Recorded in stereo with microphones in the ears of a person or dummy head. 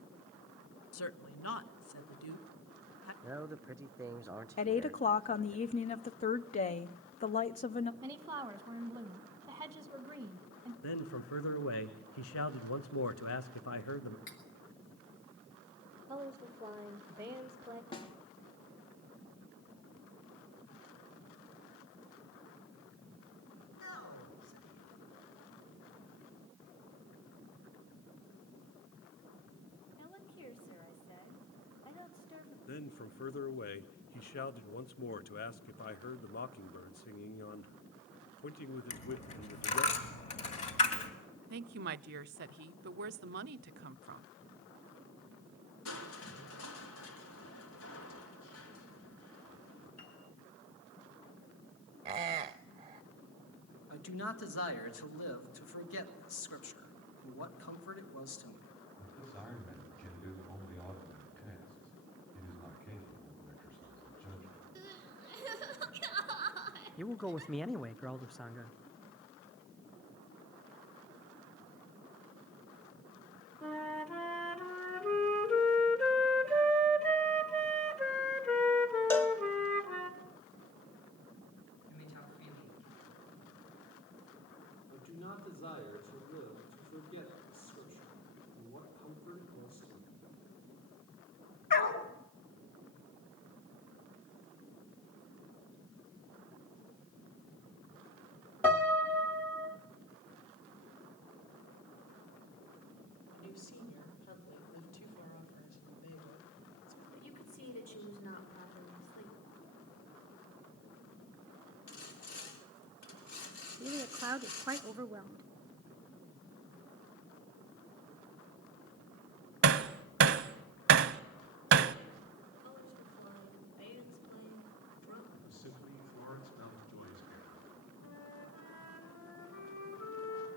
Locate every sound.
0.9 s a woman speaking: 75° left (ahead or behind), 0.8 m
3.2 s a man speaking: 15° right (ahead or behind), 0.7 m
4.6 s a woman speaking: 30° left (ahead or behind), 0.7 m
8.0 s a woman speaking: 15° right (ahead or behind), 1.5 m
10.8 s a man speaking: 70° left (ahead or behind), 0.7 m
14.3 s cutlery clinking: 45° left (ahead or behind), 2.0 m
16.1 s a woman speaking: 15° right (ahead or behind), 1.2 m
17.9 s a snare drum: 25° left (ahead or behind), 1.7 m
23.7 s a man speaking: 80° left, 4.5 m
30.0 s a woman speaking: 20° left (ahead or behind), 2.5 m
32.7 s a man speaking: 45° left (ahead or behind), 0.9 m
38.9 s a dropped coin: 40° left (ahead or behind), 2.5 m
41.5 s a woman speaking: 50° right (ahead or behind), 0.5 m
45.9 s crushing: 85° left, 3 m
50.0 s a piano: 5° left (ahead or behind), 3.5 m
52.0 s a squeak: 25° right (ahead or behind), 0.8 m
53.9 s a man speaking: 75° left (ahead or behind), 2 m
59.0 s a man speaking: 10° left (ahead or behind), 4.5 m
64.8 s crying: 15° right (ahead or behind), 1.6 m
67.0 s a man speaking: centre (ahead or behind), 0.5 m
73.6 s a flute: 5° left (ahead or behind), 1.9 m
79.1 s a cowbell: 10° left (ahead or behind), 1.0 m
81.9 s a man speaking: 70° left (ahead or behind), 9 m
84.9 s a man speaking: 30° left (ahead or behind), 4 m
91.7 s a dog barking: 50° left (ahead or behind), 1.5 m
98.6 s a piano: 10° left (ahead or behind), 1.2 m
103.3 s a woman speaking: 40° left (ahead or behind), 5 m
107.1 s a woman speaking: 40° left (ahead or behind), 5 m
111.9 s sawing: 50° left (ahead or behind), 5 m
113.8 s a woman speaking: 20° right (ahead or behind), 0.6 m
119.6 s hammering: 60° right (ahead or behind), 0.7 m
122.6 s a woman speaking: 50° left (ahead or behind), 5 m
125.3 s a man speaking: 85° left, 2 m
128.0 s a flute: 85° left, 5.5 m